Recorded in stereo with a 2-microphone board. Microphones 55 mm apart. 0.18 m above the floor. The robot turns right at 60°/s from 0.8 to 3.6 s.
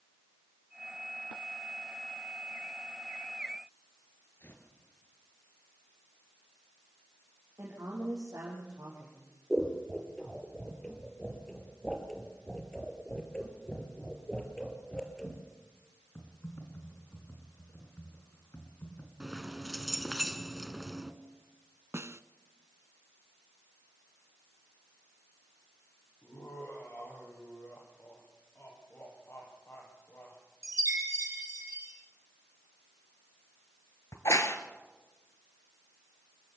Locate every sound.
4.4 s tearing paper: 45° left (ahead or behind), 3 m
7.6 s a woman speaking: 75° right (ahead or behind), 5.5 m
9.5 s scissors: 10° left (ahead or behind), 3 m
16.1 s typing on a keyboard: 40° left (ahead or behind), 2.5 m
19.2 s keys jangling: 10° right (ahead or behind), 1.2 m
21.9 s a snare drum: 50° right (ahead or behind), 0.6 m
26.2 s laughter: 45° left (ahead or behind), 6 m
30.6 s a chime: 75° right (ahead or behind), 6 m
34.1 s a crack: 65° left (ahead or behind), 1.8 m